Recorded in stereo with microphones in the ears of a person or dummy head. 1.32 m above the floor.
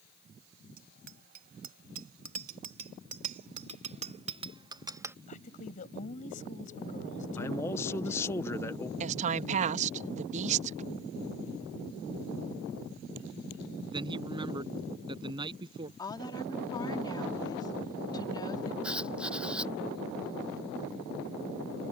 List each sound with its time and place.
0.8 s a bicycle bell: 45° right (ahead or behind); by 5.2 s 10° right (ahead or behind)
5.3 s a woman speaking: 45° left (ahead or behind)
7.4 s a man speaking: 15° left (ahead or behind)
9.0 s a woman speaking: 40° right (ahead or behind)
13.9 s a man speaking: 25° right (ahead or behind)
16.0 s a woman speaking: 25° left (ahead or behind)
18.8 s writing: 5° right (ahead or behind)